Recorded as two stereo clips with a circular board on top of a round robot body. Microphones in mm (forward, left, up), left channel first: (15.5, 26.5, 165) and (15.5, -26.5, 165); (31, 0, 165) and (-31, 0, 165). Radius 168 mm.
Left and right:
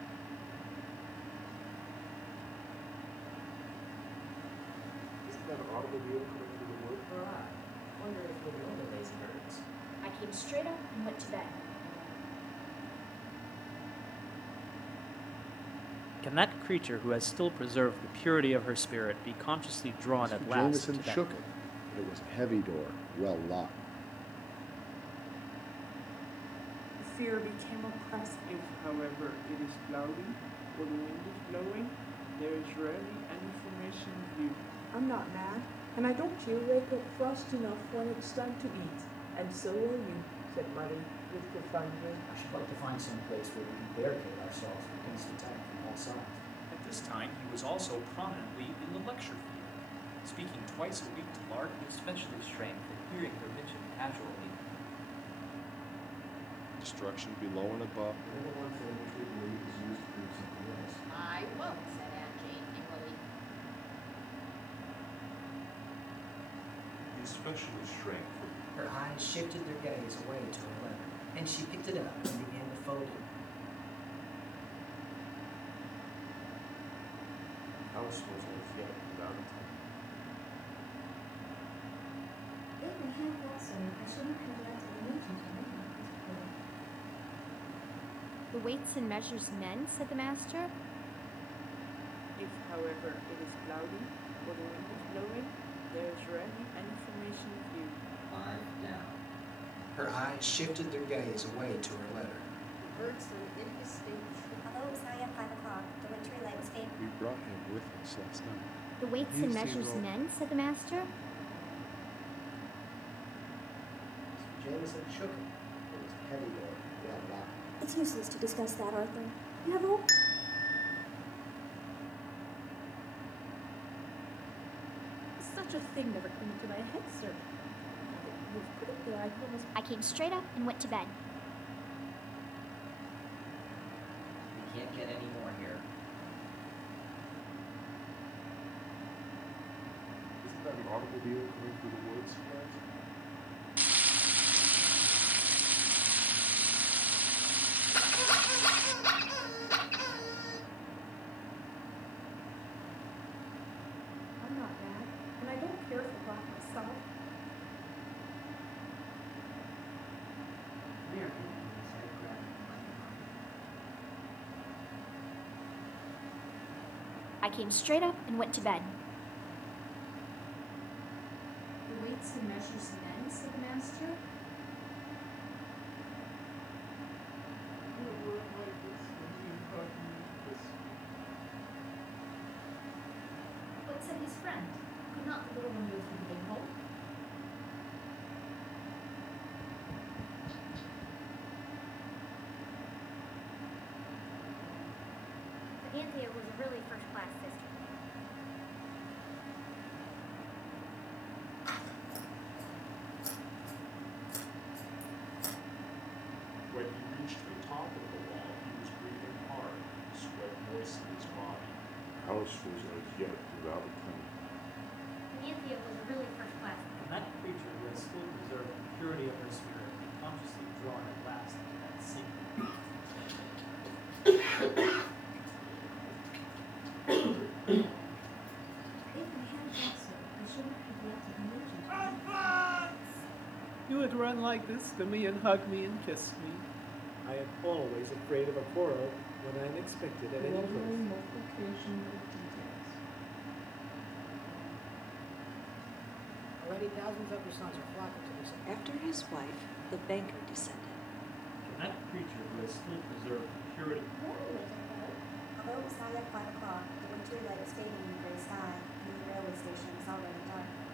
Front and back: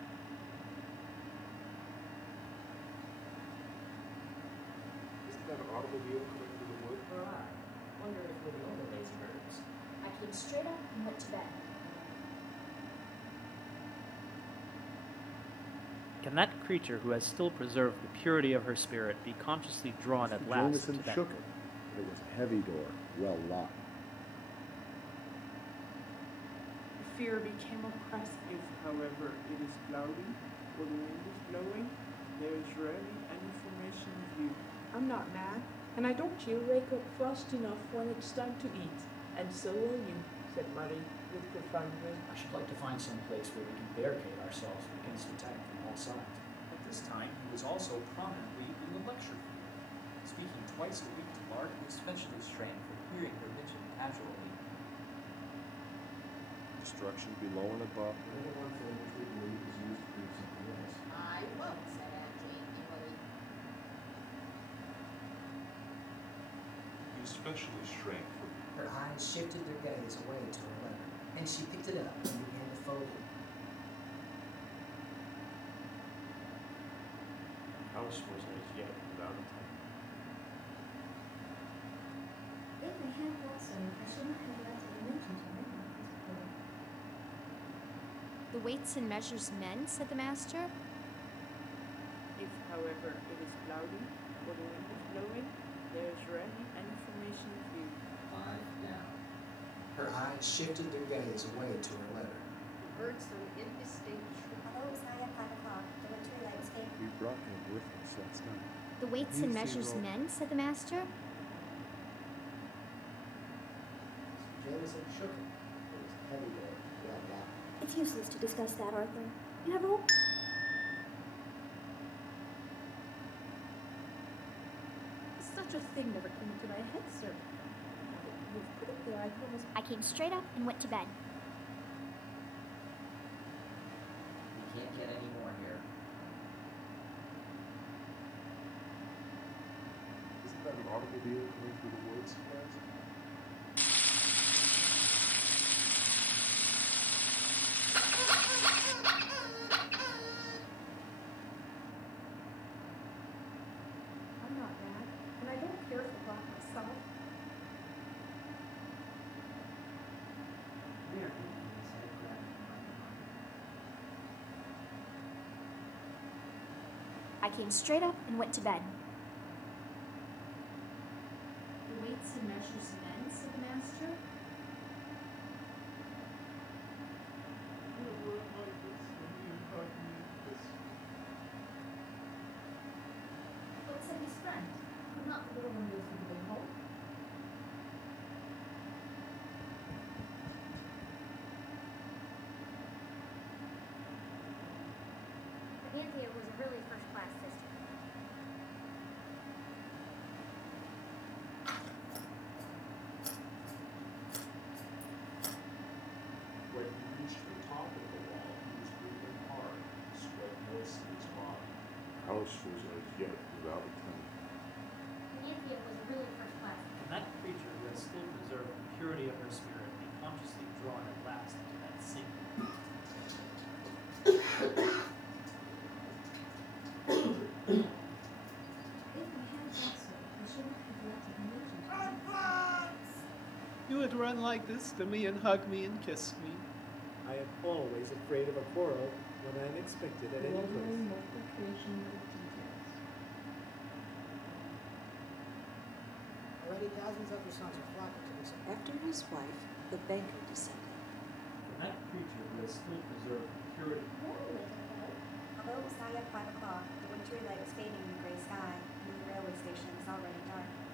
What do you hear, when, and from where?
5.3 s a man speaking: 80° right, 4.5 m
7.1 s a man speaking: 65° left, 9 m
10.0 s a woman speaking: 15° right, 7 m
16.2 s a man speaking: 145° left, 0.8 m
20.2 s a man speaking: 10° right, 0.9 m
27.0 s a woman speaking: 70° right, 2.5 m
28.5 s a woman speaking: 40° right, 1.8 m
34.9 s a woman speaking: 75° right, 2 m
36.4 s a woman speaking: 95° right, 2 m
42.3 s a man speaking: 85° left, 6.5 m
46.7 s a man speaking: straight ahead, 3 m
51.8 s a man speaking: 30° left, 3 m
56.8 s a man speaking: 175° left, 1.1 m
58.2 s a man speaking: 10° right, 4 m
61.1 s a woman speaking: 20° right, 4 m
67.1 s a man speaking: 80° left, 4.5 m
68.8 s a man speaking: 25° right, 5.5 m
72.2 s a snare drum: 165° left, 1.1 m
77.8 s a man speaking: 75° right, 3.5 m
82.8 s a woman speaking: 125° left, 5 m
88.5 s a woman speaking: 100° right, 0.8 m
92.4 s a woman speaking: 50° right, 1.8 m
98.3 s a man speaking: 5° left, 3.5 m
100.0 s a man speaking: 10° left, 3.5 m
102.8 s a woman speaking: 75° left, 3 m
104.7 s a woman speaking: 10° left, 3.5 m
107.0 s a man speaking: 170° left, 1.0 m
109.0 s a woman speaking: 75° right, 0.9 m
114.3 s a man speaking: 10° left, 6 m
117.8 s a woman speaking: 65° right, 2.0 m
120.1 s a bell: 80° left, 0.9 m
125.4 s a woman speaking: 50° right, 1.8 m
129.8 s a woman speaking: 140° right, 0.8 m
134.5 s a man speaking: 15° left, 9 m
140.4 s a man speaking: 35° right, 3.5 m
143.8 s frying: 50° right, 0.6 m
147.9 s a squeak: 120° left, 3 m
154.4 s a woman speaking: 45° right, 3 m
161.1 s a man speaking: 20° left, 8 m
167.4 s a woman speaking: 35° left, 1.2 m
171.9 s a woman speaking: 65° left, 7.5 m
177.9 s a man speaking: 65° left, 8.5 m
183.9 s a woman speaking: straight ahead, 6 m
189.5 s tapping: 20° left, 0.6 m
195.8 s a woman speaking: 40° left, 2.5 m
201.7 s scissors: 75° left, 6.5 m
206.7 s a man speaking: 5° left, 4.5 m
212.2 s a man speaking: 45° left, 1.5 m
215.3 s a woman speaking: 10° left, 7.5 m
217.0 s a man speaking: 95° left, 3.5 m
222.6 s a cough: 25° left, 9.5 m
229.1 s a woman speaking: 45° left, 10 m
231.9 s a shout: 25° right, 5.5 m
233.9 s a man speaking: 75° right, 1.3 m
237.2 s a man speaking: 50° right, 2.5 m
240.4 s a woman speaking: 35° right, 3 m
246.6 s a man speaking: 30° right, 2.5 m
248.7 s a woman speaking: 165° left, 1.7 m
251.6 s a man speaking: 15° left, 10 m
254.1 s a woman speaking: 20° right, 3.5 m
255.6 s a woman speaking: 80° right, 3 m